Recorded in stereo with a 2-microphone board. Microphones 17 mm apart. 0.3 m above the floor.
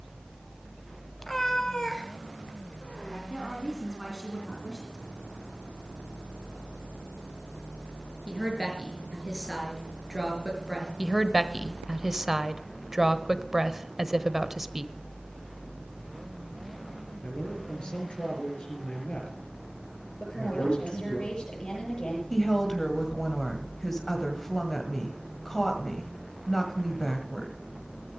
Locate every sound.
1.2 s a cat meowing: 10° left (ahead or behind), 1.5 m; by 3.2 s 65° left (ahead or behind), 3 m
3.3 s a woman speaking: 5° right (ahead or behind), 2.5 m
8.3 s a woman speaking: 25° right (ahead or behind), 5.5 m
11.0 s a woman speaking: 20° right (ahead or behind), 0.9 m
17.2 s a man speaking: 70° left (ahead or behind), 5 m
20.2 s a woman speaking: 55° left (ahead or behind), 6.5 m
22.3 s a woman speaking: 15° left (ahead or behind), 1.7 m